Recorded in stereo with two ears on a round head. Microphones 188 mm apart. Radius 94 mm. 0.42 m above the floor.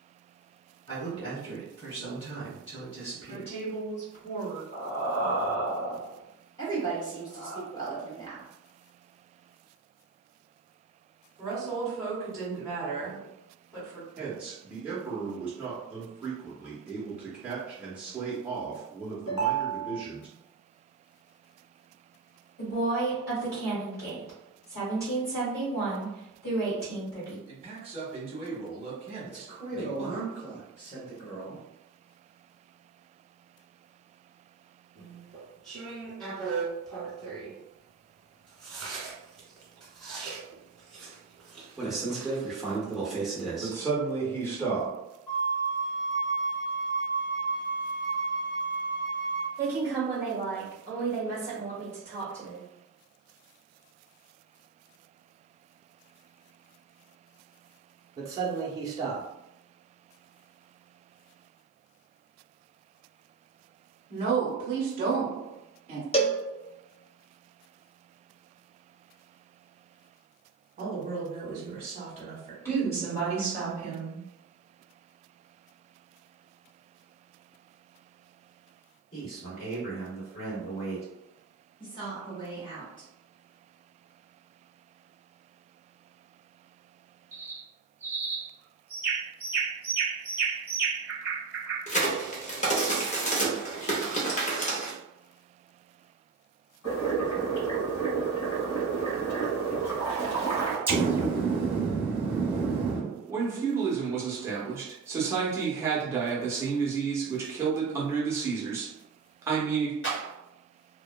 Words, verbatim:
I looked after it for some time until it disappeared. The table was poor. Uh... Everybody seems to speak well of him now. For us old folk, it didn't matter, but for... Hence, the Emperor was not unfrequently able to catch and slay off one of the minor divisions. The Boy of the Cannon Gate, seventeen seventy-one through eighteen thirty. It packs up into a roll of canvas. It's quite an alarm clock, said the girl. Chewing apple part three. What a sensitive, refined little face it is. But suddenly he stopped. They can come when they like, only they mustn't want me to talk to them. But suddenly he stopped. No, please don't. And all the world knows you are soft enough for. Do somebody stop him. He saw Abraham the friend await. He saw a way out. When feudalism was established, society had to die of the same disease which killed it under the Caesars. I mean...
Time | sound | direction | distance
0.9 | a man speaking | 30° left (ahead or behind) | 1.8 m
3.3 | a woman speaking | 30° left (ahead or behind) | 1.4 m
4.7 | breathing | 45° left (ahead or behind) | 0.8 m
6.6 | a woman speaking | 20° left (ahead or behind) | 0.9 m
11.4 | a woman speaking | centre (ahead or behind) | 1.3 m
14.2 | a man speaking | 5° right (ahead or behind) | 0.7 m
19.3 | a ringtone | 70° left (ahead or behind) | 0.6 m
22.6 | a woman speaking | 50° left (ahead or behind) | 1.8 m
27.5 | a man speaking | 30° right (ahead or behind) | 0.9 m
29.2 | a man speaking | 35° left (ahead or behind) | 1.2 m
35.0 | chewing | centre (ahead or behind) | 0.9 m
41.8 | a man speaking | centre (ahead or behind) | 0.7 m
43.6 | a man speaking | 10° left (ahead or behind) | 0.9 m
45.3 | a flute | 10° left (ahead or behind) | 1.5 m
49.6 | a woman speaking | 15° right (ahead or behind) | 1.2 m
58.2 | a man speaking | 15° right (ahead or behind) | 0.8 m
64.1 | a woman speaking | 30° right (ahead or behind) | 0.8 m
66.1 | a cowbell | 30° left (ahead or behind) | 0.5 m
70.8 | a woman speaking | 30° right (ahead or behind) | 1.2 m
72.7 | a woman speaking | 15° left (ahead or behind) | 1.4 m
79.1 | a man speaking | 40° left (ahead or behind) | 1.9 m
81.8 | a woman speaking | 20° left (ahead or behind) | 0.9 m
87.3 | a bird | 10° right (ahead or behind) | 0.6 m
91.9 | a crack | 35° left (ahead or behind) | 0.7 m
96.8 | boiling | 85° left | 1.6 m
100.9 | an explosion | 10° right (ahead or behind) | 0.8 m
103.3 | a man speaking | 15° right (ahead or behind) | 0.7 m
110.0 | a clap | 65° left (ahead or behind) | 1.5 m